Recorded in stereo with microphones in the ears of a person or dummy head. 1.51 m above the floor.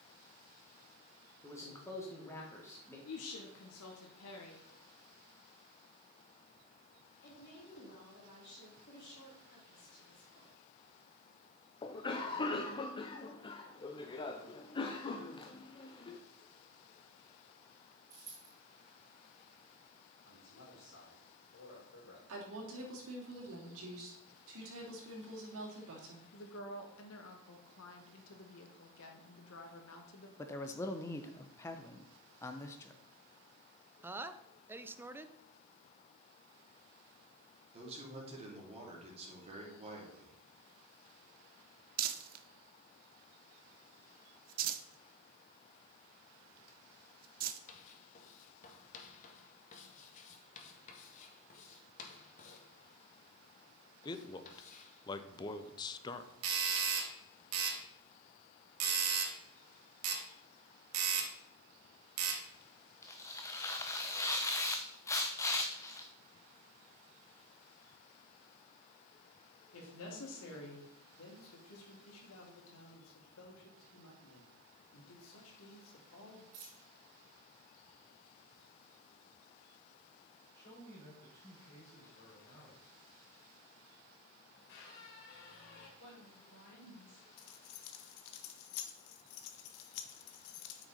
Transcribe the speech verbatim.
It was enclosed in wrappers. Maybe you should have consulted Perry. It made me know that I should put a short preface to this book. ¿Dónde quedaste? Add one tablespoonful of lemon juice, two tablespoonfuls of melted butter. The girl and their uncle climbed into the vehicle again, and the driver mounted the... But there was little need of peddling on this trip. Huh? Eddie snorted. Those who hunted in the water did so very quietly. It looked like boiled starch. If necessary, then Sir Tristram issued out of the town some fellowships he might make, and did such deeds that all. Show me that the two cases are allowed. What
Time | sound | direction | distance
1.4 | a man speaking | 10° left (ahead or behind) | 1.6 m
3.1 | a woman speaking | 80° left | 1.2 m
7.2 | a woman speaking | 55° left (ahead or behind) | 5 m
11.8 | a cough | 20° left (ahead or behind) | 0.6 m
18.1 | a dropped coin | 15° right (ahead or behind) | 2.5 m
20.2 | a man speaking | 65° left (ahead or behind) | 5 m
22.3 | a woman speaking | 75° right (ahead or behind) | 2.5 m
26.3 | a woman speaking | 75° left (ahead or behind) | 1.7 m
30.4 | a man speaking | 15° left (ahead or behind) | 0.7 m
34.0 | a woman speaking | 5° right (ahead or behind) | 0.7 m
37.7 | a man speaking | 25° right (ahead or behind) | 3 m
42.0 | crumpling | 40° right (ahead or behind) | 0.6 m
47.7 | writing | 40° left (ahead or behind) | 1.6 m
54.0 | a man speaking | 25° left (ahead or behind) | 0.8 m
56.4 | a doorbell | 85° right | 1.5 m
63.0 | tearing paper | 10° left (ahead or behind) | 0.7 m
69.7 | a woman speaking | 80° left | 2.5 m
71.2 | a man speaking | 85° left | 2.5 m
76.5 | a dropped coin | 45° right (ahead or behind) | 1.3 m
80.5 | a man speaking | 40° left (ahead or behind) | 4.5 m
84.5 | a squeak | 50° left (ahead or behind) | 1.7 m
86.0 | a woman speaking | 55° left (ahead or behind) | 5 m
87.4 | keys jangling | 45° left (ahead or behind) | 0.6 m